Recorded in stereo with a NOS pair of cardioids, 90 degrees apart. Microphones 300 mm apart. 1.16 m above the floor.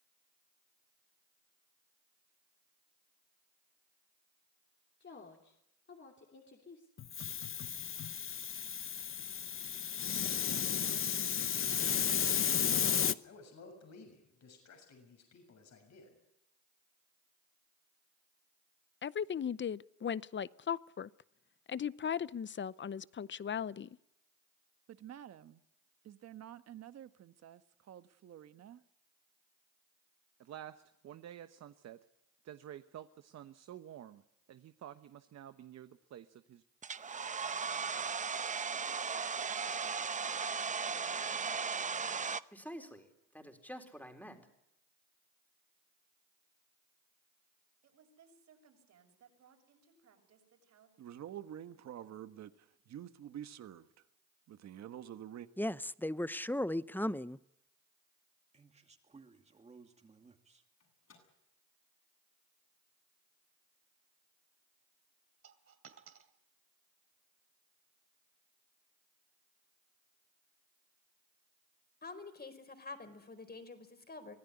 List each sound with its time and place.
5.0 s a woman speaking: 40° left, 3 m
7.0 s a hiss: 45° left, 0.9 m
13.2 s a man speaking: 65° left, 7 m
19.0 s a woman speaking: 40° left, 0.7 m
24.9 s a woman speaking: 60° right, 1.3 m
30.4 s a man speaking: 60° right, 1.1 m
36.8 s a hair dryer: 25° right, 0.8 m
42.5 s a man speaking: 5° left, 4 m
47.8 s a woman speaking: 65° right, 7 m
51.0 s a man speaking: 65° right, 1.5 m
55.6 s a woman speaking: 5° left, 0.6 m
58.5 s a man speaking: 25° right, 2.5 m
60.8 s a microwave: 55° left, 8.5 m
65.4 s a dropped coin: 50° right, 2.5 m
72.0 s a woman speaking: 30° left, 4.5 m